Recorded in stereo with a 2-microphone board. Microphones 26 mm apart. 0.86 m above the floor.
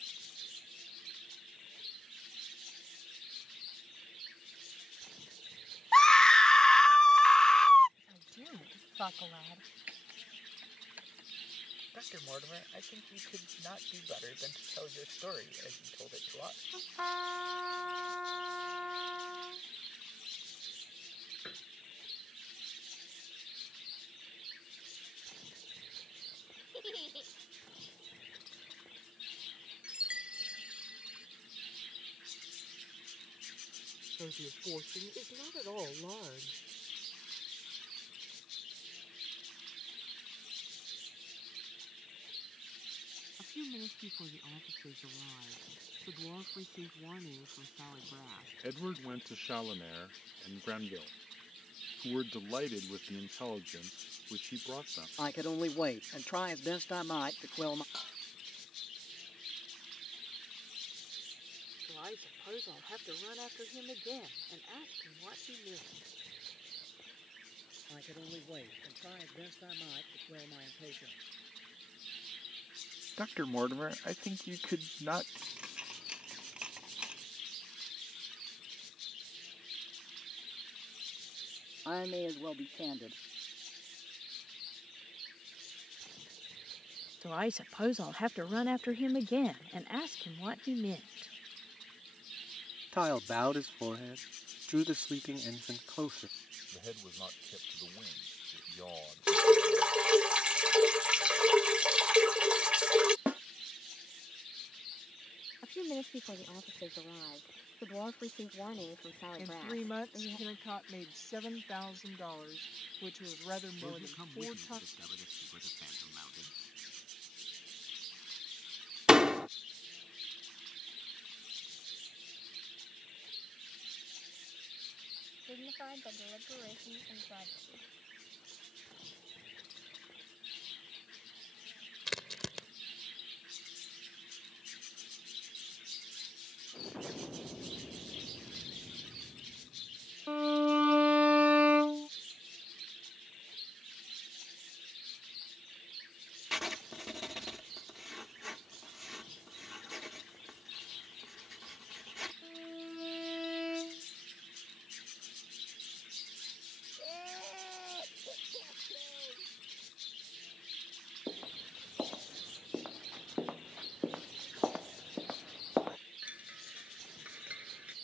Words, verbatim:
Thoughtful lad. Doctor Mortimer, I think you could not do better than to tell your story as you told it to us. Sophie's fortune is not at all large. A few minutes before the officers arrived, the dwarf received warning from Sallygrass. Edward went to Challoner and Granville, who were delighted with the intelligence which he brought them. I could only wait and try as best I might to quell my... Well, I suppose I'll have to run after him again and ask him what he missed. I could only wait and try as best I might to quell my impatience. Doctor Mortimer, I think you could not... I may as well be candid. So I suppose I'll have to run after him again and ask him what he meant. Tile bowed his forehead, drew the sleeping infant closer. The head was not kept to the wind. It yawned. A few minutes before the officers arrived, the dwarf received warning from Sallygrass. In three months, Kennicott made seven thousand dollars, which was rather more than four times. Will you come with me to discover the secret of Phantom Mountain? Dignified by deliberation and privacy.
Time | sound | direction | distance
5.9 | a scream | 25° left (ahead or behind) | ?
8.0 | a woman speaking | 20° right (ahead or behind) | ?
9.9 | typing on a keyboard | 85° right | ?
11.9 | a man speaking | 10° right (ahead or behind) | ?
16.7 | a trumpet | 30° right (ahead or behind) | ?
21.4 | a piano | 20° left (ahead or behind) | ?
26.7 | a giggle | 5° right (ahead or behind) | ?
29.8 | a chime | 45° right (ahead or behind) | ?
34.2 | a woman speaking | 35° right (ahead or behind) | ?
43.4 | a woman speaking | 30° right (ahead or behind) | ?
48.6 | a man speaking | 15° right (ahead or behind) | ?
55.2 | a man speaking | 65° left (ahead or behind) | ?
57.9 | dishes clattering | 15° right (ahead or behind) | ?
61.9 | a woman speaking | 75° right (ahead or behind) | ?
67.9 | a man speaking | 20° right (ahead or behind) | ?
73.2 | a man speaking | 65° right (ahead or behind) | ?
75.3 | a dropped coin | 40° right (ahead or behind) | ?
81.8 | a woman speaking | 60° right (ahead or behind) | ?
87.2 | a woman speaking | 40° right (ahead or behind) | ?
92.9 | a man speaking | 60° right (ahead or behind) | ?
96.7 | a man speaking | 15° right (ahead or behind) | ?
99.3 | dripping | 40° right (ahead or behind) | ?
103.3 | a snare drum | 75° right (ahead or behind) | ?
105.6 | a woman speaking | 60° left (ahead or behind) | ?
109.4 | a woman speaking | 15° left (ahead or behind) | ?
113.8 | a man speaking | 40° right (ahead or behind) | ?
119.1 | a door slam | 25° right (ahead or behind) | ?
125.5 | a woman speaking | 35° right (ahead or behind) | ?
132.1 | a crack | 15° left (ahead or behind) | ?
136.7 | an explosion | 10° right (ahead or behind) | ?
140.3 | a violin | 85° right | ?
146.5 | writing | 10° right (ahead or behind) | ?
152.4 | a violin | 20° right (ahead or behind) | ?
157.0 | crying | 5° right (ahead or behind) | ?
161.3 | footsteps | 50° right (ahead or behind) | ?
166.2 | a chime | 60° right (ahead or behind) | ?